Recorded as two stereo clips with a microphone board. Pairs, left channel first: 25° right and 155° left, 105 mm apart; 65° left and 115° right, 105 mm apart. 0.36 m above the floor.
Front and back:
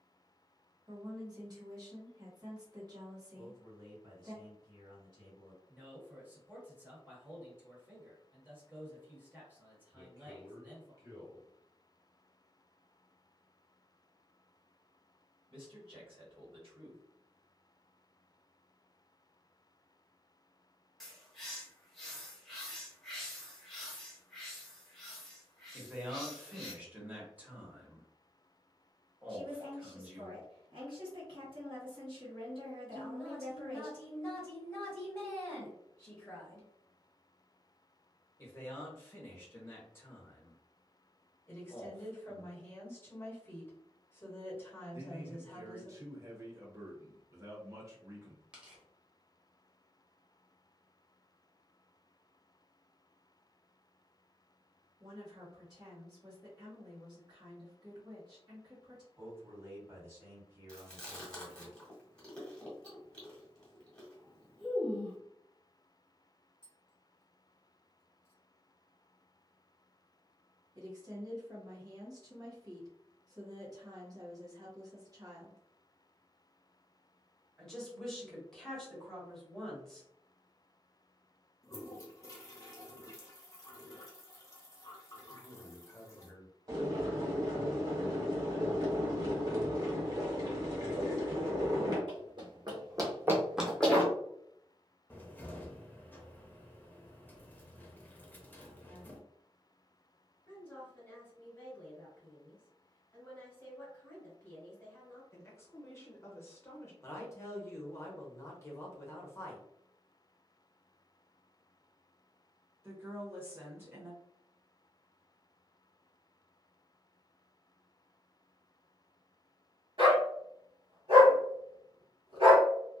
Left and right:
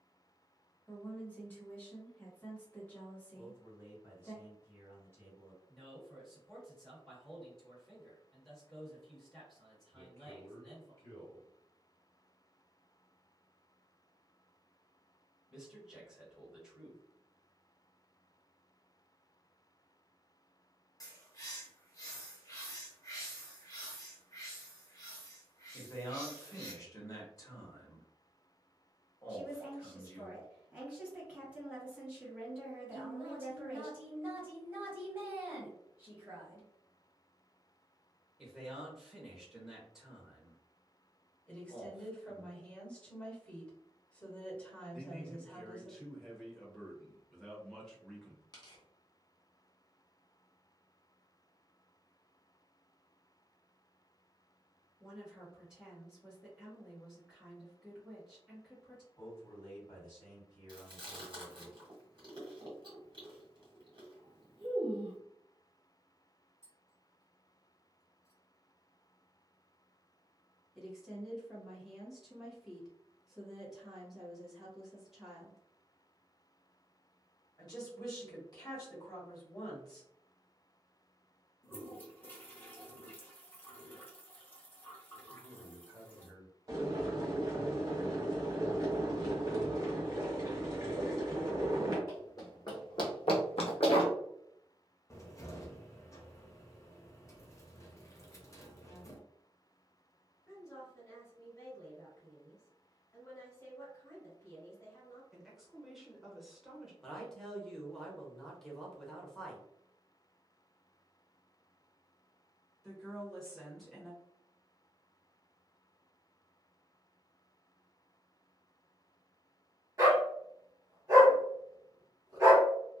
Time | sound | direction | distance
0.9 | a woman speaking | 135° left | 1.2 m
3.4 | a man speaking | 175° right | 2.0 m
5.7 | a man speaking | 140° left | 1.3 m
9.9 | a man speaking | 120° left | 1.9 m
15.5 | a man speaking | 165° left | 1.5 m
21.0 | a bird | 65° left | 0.9 m
25.7 | a man speaking | 95° left | 1.0 m
29.3 | a woman speaking | 175° left | 1.8 m
32.9 | a woman speaking | 65° right | 1.2 m
38.4 | a man speaking | 20° right | 1.0 m
41.5 | a woman speaking | 10° left | 1.2 m
44.9 | a man speaking | 150° left | 0.9 m
48.5 | tearing paper | 85° left | 0.9 m
55.0 | a woman speaking | 170° left | 1.2 m
59.2 | a man speaking | 115° left | 1.9 m
60.7 | chewing | 100° right | 1.4 m
66.6 | tapping | 115° left | 1.7 m
70.8 | a woman speaking | 160° left | 1.1 m
77.6 | a woman speaking | 65° left | 1.3 m
81.6 | a toilet flushing | 15° left | 0.7 m
85.3 | a man speaking | 80° right | 1.0 m
86.7 | boiling | 160° right | 1.1 m
92.1 | running footsteps | 125° left | 1.5 m
95.1 | a cupboard door | 40° left | 0.6 m
100.5 | a woman speaking | 35° left | 1.7 m
105.3 | a woman speaking | 25° right | 0.9 m
107.0 | a man speaking | 10° right | 0.9 m
112.8 | a woman speaking | 150° left | 0.9 m
120.0 | a dog barking | 170° right | 1.4 m